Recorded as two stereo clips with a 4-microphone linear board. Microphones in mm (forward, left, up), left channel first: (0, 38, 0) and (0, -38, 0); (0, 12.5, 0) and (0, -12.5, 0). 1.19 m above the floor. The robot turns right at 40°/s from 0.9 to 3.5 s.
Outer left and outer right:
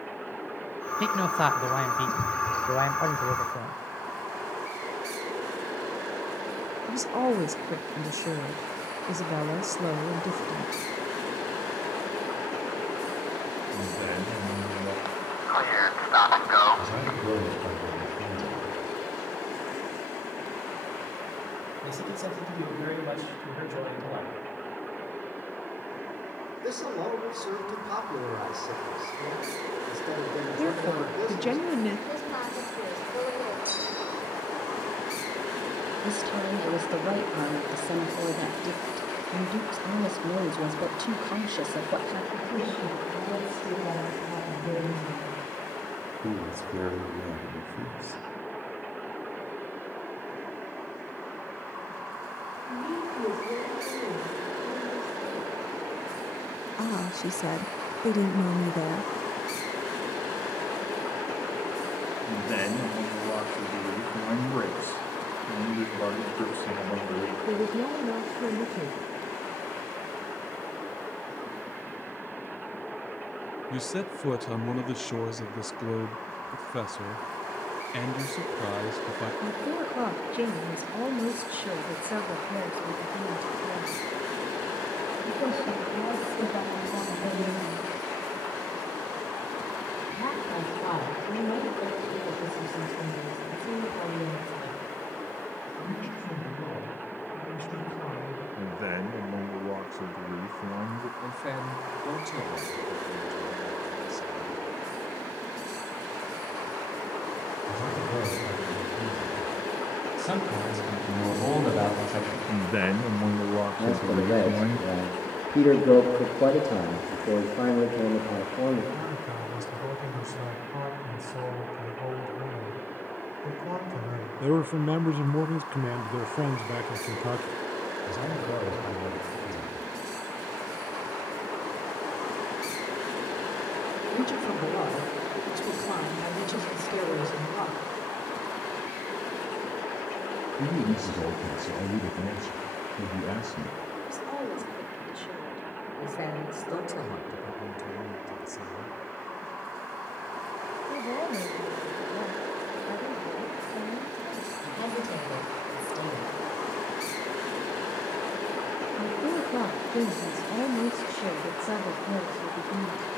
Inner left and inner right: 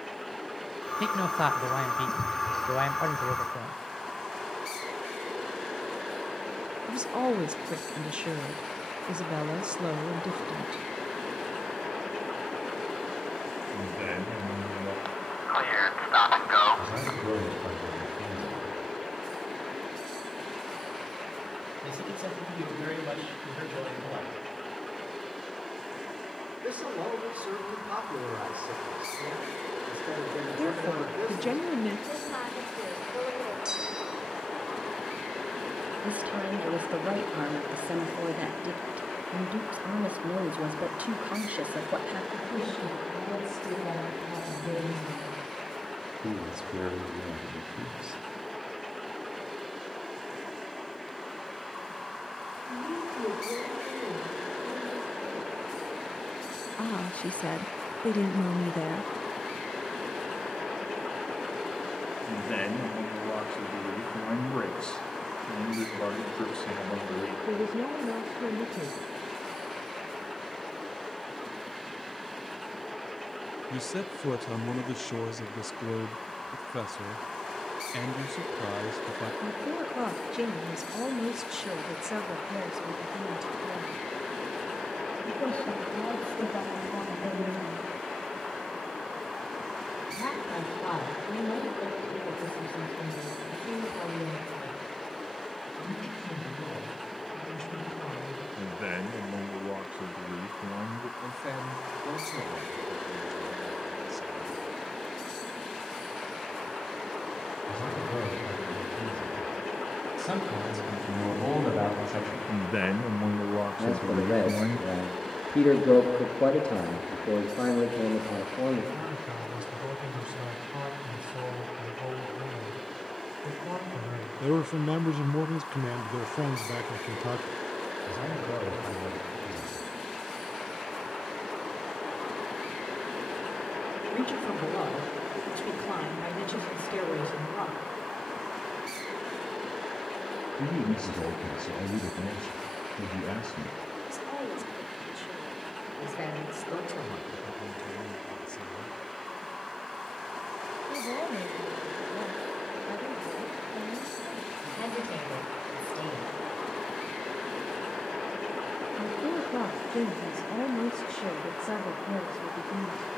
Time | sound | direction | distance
1.0 | a man speaking | 15° right | 0.7 m
6.9 | a woman speaking | 50° right (ahead or behind) | 0.8 m
13.7 | a man speaking | 75° right (ahead or behind) | 5 m
15.1 | a man speaking | 50° left (ahead or behind) | 0.6 m
16.8 | a man speaking | 70° right (ahead or behind) | 5.5 m
21.8 | a man speaking | 60° right (ahead or behind) | 7 m
26.6 | a man speaking | 80° right | 4 m
30.6 | a woman speaking | 5° left (ahead or behind) | 1.2 m
32.1 | a woman speaking | 50° left (ahead or behind) | 3.5 m
33.6 | a bell | 25° right (ahead or behind) | 2.5 m
36.0 | a woman speaking | 80° right | 1.7 m
42.3 | a woman speaking | 20° left (ahead or behind) | 9 m
46.2 | a man speaking | 35° right (ahead or behind) | 2.5 m
52.7 | a woman speaking | 5° left (ahead or behind) | 5 m
56.8 | a woman speaking | 60° left (ahead or behind) | 0.6 m
62.3 | a man speaking | 30° left (ahead or behind) | 2.5 m
67.5 | a woman speaking | 35° right (ahead or behind) | 1.8 m
73.7 | a man speaking | 5° left (ahead or behind) | 0.5 m
79.4 | a woman speaking | 20° right (ahead or behind) | 2.5 m
85.2 | a woman speaking | 60° left (ahead or behind) | 5.5 m
90.1 | a woman speaking | 75° left (ahead or behind) | 5.5 m
95.7 | a man speaking | 25° left (ahead or behind) | 8.5 m
98.5 | a man speaking | 55° right (ahead or behind) | 0.9 m
101.2 | a man speaking | 5° right (ahead or behind) | 2.5 m
107.7 | a man speaking | 30° left (ahead or behind) | 6.5 m
110.2 | a man speaking | centre (ahead or behind) | 9 m
112.5 | a man speaking | 20° right (ahead or behind) | 0.7 m
113.8 | a man speaking | 50° left (ahead or behind) | 2.5 m
118.9 | a man speaking | 50° right (ahead or behind) | 5 m
124.4 | a man speaking | 30° right (ahead or behind) | 0.6 m
128.1 | a man speaking | 65° left (ahead or behind) | 5.5 m
134.0 | a man speaking | 70° left (ahead or behind) | 4.5 m
140.6 | a man speaking | 45° left (ahead or behind) | 1.6 m
144.0 | a woman speaking | 15° right (ahead or behind) | 3.5 m
146.0 | a man speaking | 45° left (ahead or behind) | 4 m
150.9 | a woman speaking | 30° left (ahead or behind) | 1.6 m
154.6 | a woman speaking | 70° left (ahead or behind) | 5 m
159.0 | a woman speaking | 40° left (ahead or behind) | 1.9 m